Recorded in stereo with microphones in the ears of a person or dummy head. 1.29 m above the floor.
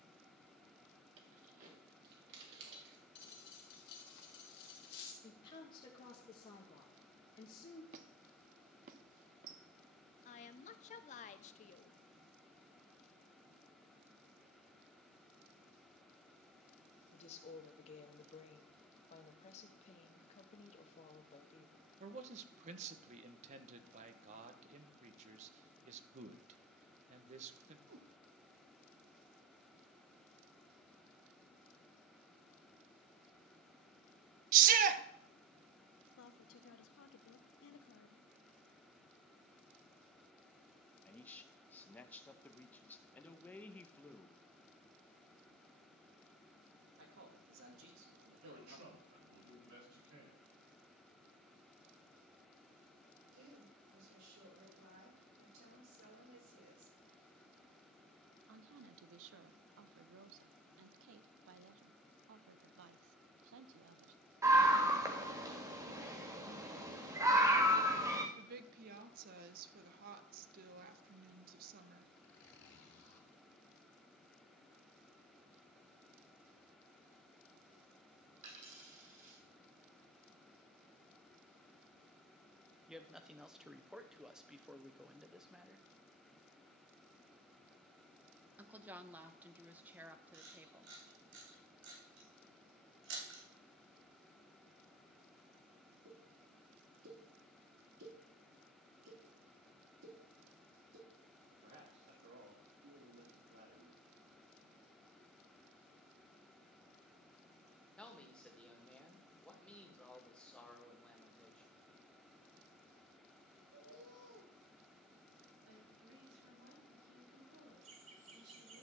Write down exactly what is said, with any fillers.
He pounced across the sidewalk and soon... I am much obliged to you. The disorder began in the brain by an oppressive pain accompanied or followed by fear. For what is principally intended by God in creatures is good, and this good. Shit! Lawford took out his pocketbook and a card. Aish snatched up the breeches, and away he flew. I called Sanjit. You're in trouble. You'll do the best you can. Do, was her short reply. Lieutenant Sullen is his. On Hannah, to be sure, offered Rosa, and Kate, by letter, offered advice. Plenty of it. The big piazza is for the hot, still afternoons of summer. You have nothing else to report to us before we go into this matter? Uncle John laughed and drew his chair up to the table. Perhaps, after all, you were the living tragedy. Tell me, said the young man, what means all this sorrow and lamentation?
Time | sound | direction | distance
1.2 | keys jangling | 35° right (ahead or behind) | 2 m
3.1 | a dropped coin | 60° left (ahead or behind) | 1.9 m
5.2 | a woman speaking | 25° left (ahead or behind) | 1.4 m
7.9 | a squeak | 45° right (ahead or behind) | 0.8 m
10.2 | a woman speaking | 35° left (ahead or behind) | 0.5 m
17.1 | a woman speaking | 40° left (ahead or behind) | 1.4 m
22.0 | a man speaking | 40° right (ahead or behind) | 1.0 m
27.9 | a cat meowing | 60° right (ahead or behind) | 1.3 m
34.5 | a shout | 45° right (ahead or behind) | 1.0 m
36.2 | a woman speaking | 70° left (ahead or behind) | 0.8 m
41.0 | a man speaking | 10° left (ahead or behind) | 0.9 m
47.0 | a man speaking | 75° right (ahead or behind) | 2 m
48.4 | a man speaking | 80° right | 8 m
53.3 | a woman speaking | 75° right (ahead or behind) | 5 m
58.5 | a woman speaking | 70° right (ahead or behind) | 0.6 m
64.4 | a scream | 15° right (ahead or behind) | 1.6 m
68.3 | a woman speaking | 50° right (ahead or behind) | 1.0 m
72.2 | a zipper | 60° left (ahead or behind) | 3 m
78.4 | a dropped coin | 45° right (ahead or behind) | 4 m
82.9 | a man speaking | centre (ahead or behind) | 0.7 m
88.6 | a woman speaking | 5° right (ahead or behind) | 0.9 m
90.3 | a camera shutter | 75° right (ahead or behind) | 3.5 m
96.0 | a pop | 80° right | 3.5 m
101.5 | a man speaking | 55° right (ahead or behind) | 1.7 m
108.0 | a man speaking | 5° left (ahead or behind) | 1.5 m
113.7 | a bird | 70° right (ahead or behind) | 3.5 m
115.6 | a woman speaking | 80° right | 7 m
117.8 | laughter | 35° right (ahead or behind) | 0.7 m